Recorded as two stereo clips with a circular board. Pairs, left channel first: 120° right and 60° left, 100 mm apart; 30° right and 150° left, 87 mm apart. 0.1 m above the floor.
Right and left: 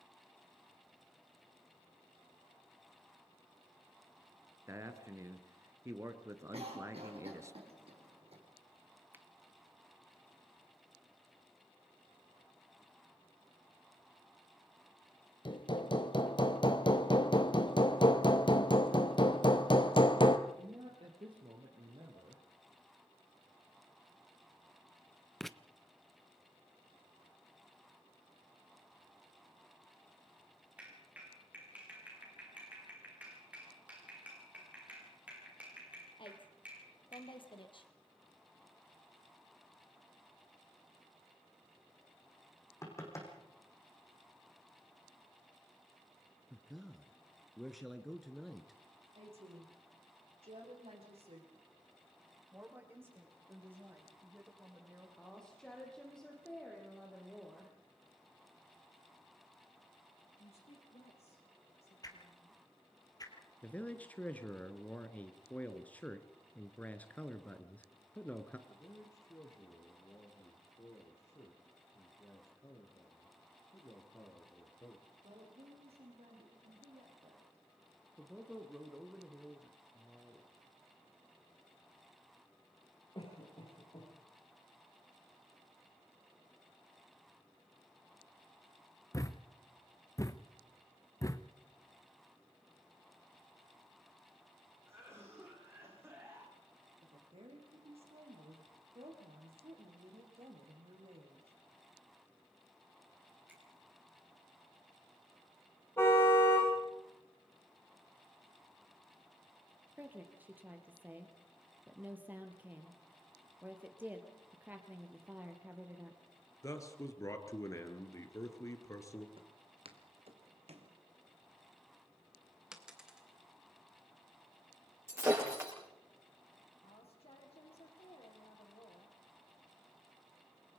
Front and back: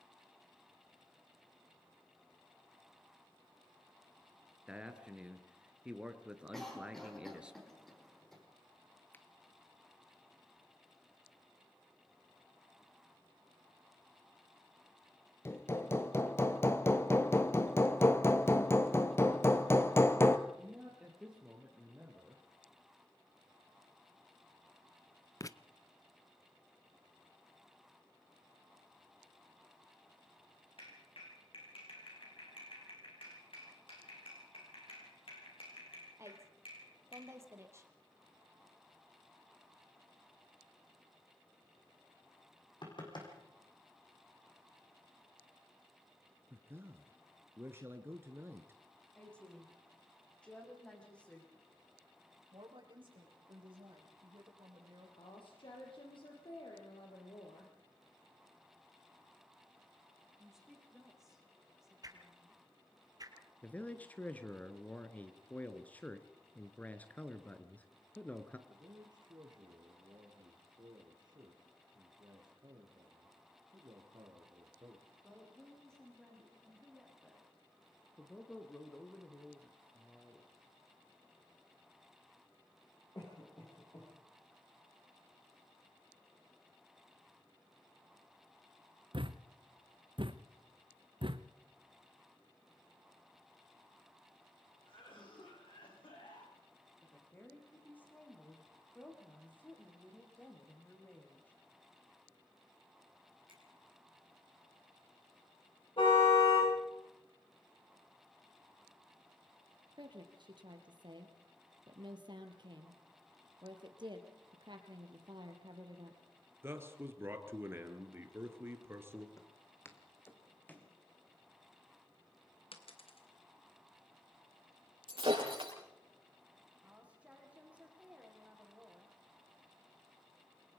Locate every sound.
4.7 s a man speaking: 80° left, 1.8 m
6.5 s a cough: 55° left, 5.5 m
9.1 s a finger snap: 15° left, 1.0 m
15.4 s hammering: 90° right, 1.0 m
20.5 s a man speaking: 75° left, 3 m
25.4 s writing: 35° right, 0.6 m
30.8 s a clap: 15° right, 6.5 m
36.2 s a woman speaking: 150° right, 2.5 m
42.8 s knocking: 60° right, 5 m
46.5 s a man speaking: 145° left, 1.1 m
49.1 s a woman speaking: 50° left, 6.5 m
52.5 s a woman speaking: 125° left, 6.5 m
55.2 s a woman speaking: 35° right, 4.5 m
60.4 s a woman speaking: 120° right, 7 m
62.0 s a whoosh: 170° right, 2.5 m
63.6 s a man speaking: 70° right, 1.3 m
68.7 s a man speaking: 175° right, 3 m
75.2 s a woman speaking: 55° left, 5.5 m
78.2 s a man speaking: 5° right, 1.8 m
83.2 s a cough: 75° right, 7 m
89.1 s a thud: straight behind, 0.9 m
94.9 s a cough: 5° right, 6.5 m
97.0 s a woman speaking: 45° left, 5.5 m
103.5 s a finger snap: 130° left, 4.5 m
106.0 s a car horn: 55° right, 9 m
110.0 s a woman speaking: 130° left, 3 m
116.6 s a man speaking: 160° right, 2 m
119.4 s footsteps: 25° left, 1.9 m; by 120.9 s 45° left, 3.5 m
122.7 s a dropped coin: 25° right, 3 m
125.1 s breaking glass: 120° left, 7 m
126.8 s a woman speaking: 135° right, 5.5 m